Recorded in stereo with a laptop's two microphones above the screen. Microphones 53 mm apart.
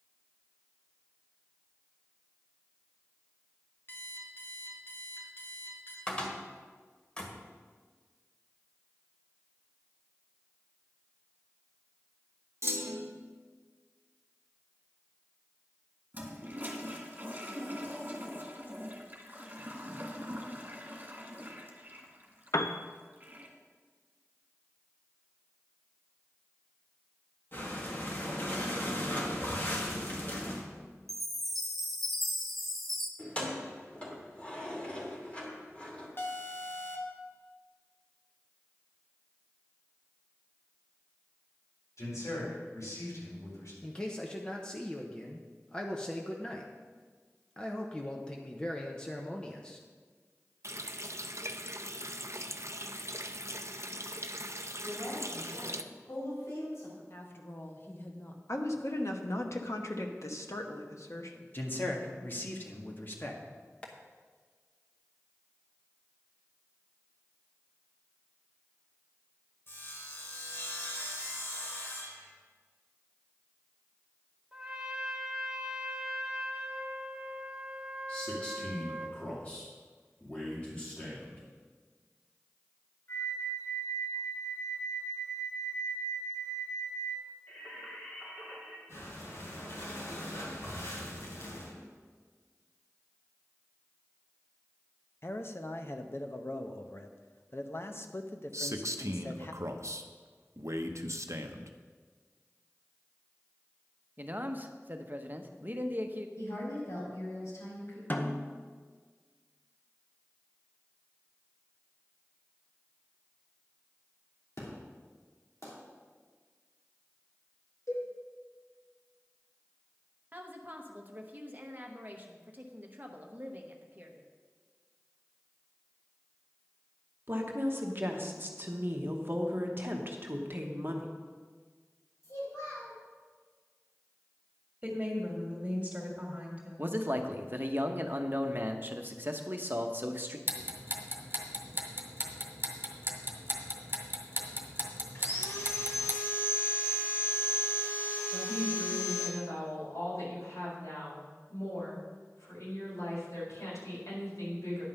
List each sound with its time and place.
3.9 s an alarm clock: 45° left (ahead or behind), 2.5 m
6.1 s a cupboard door: 20° left (ahead or behind), 1.9 m
12.6 s a clunk: 60° right (ahead or behind), 1.0 m
16.1 s a toilet flushing: 35° right (ahead or behind), 1.9 m
22.5 s a piano: 75° left (ahead or behind), 0.5 m
27.5 s breathing: 40° left (ahead or behind), 2 m
31.1 s a chime: centre (ahead or behind), 0.9 m
33.2 s keys jangling: 25° left (ahead or behind), 2.5 m
36.2 s an alarm: 45° left (ahead or behind), 1.2 m
42.0 s a man speaking: 80° left, 4.5 m
43.8 s a man speaking: 15° left (ahead or behind), 0.9 m
50.6 s a running tap: 60° right (ahead or behind), 0.5 m
54.8 s a woman speaking: 60° left (ahead or behind), 2.5 m
57.1 s a woman speaking: 45° left (ahead or behind), 1.1 m
58.5 s a woman speaking: 65° left (ahead or behind), 1.0 m
61.5 s a man speaking: 40° left (ahead or behind), 1.7 m
63.8 s tapping: 20° left (ahead or behind), 0.9 m
69.7 s sawing: 45° left (ahead or behind), 2 m
74.5 s a trumpet: 15° right (ahead or behind), 0.9 m
78.1 s a man speaking: 30° left (ahead or behind), 2.5 m
83.1 s a flute: 60° left (ahead or behind), 3 m
87.5 s singing: 30° left (ahead or behind), 3.5 m
88.9 s breathing: 65° left (ahead or behind), 4 m
95.2 s a man speaking: 50° left (ahead or behind), 0.9 m
98.5 s a man speaking: 65° right (ahead or behind), 0.7 m
104.2 s a man speaking: 35° right (ahead or behind), 0.9 m
106.4 s a woman speaking: 70° left (ahead or behind), 5 m
108.1 s a snare drum: 35° left (ahead or behind), 0.7 m
114.6 s an explosion: 70° left (ahead or behind), 3 m
117.9 s a cowbell: 80° left, 4 m
120.3 s a woman speaking: 35° right (ahead or behind), 0.9 m
127.3 s a woman speaking: 40° right (ahead or behind), 1.0 m
132.2 s a child speaking: 85° left, 3.5 m
134.8 s a woman speaking: 30° right (ahead or behind), 1.6 m
136.8 s a man speaking: 40° right (ahead or behind), 1.0 m
140.5 s ticking: 40° right (ahead or behind), 1.6 m
145.2 s sawing: 60° left (ahead or behind), 2 m
148.3 s a woman speaking: 85° left, 4.5 m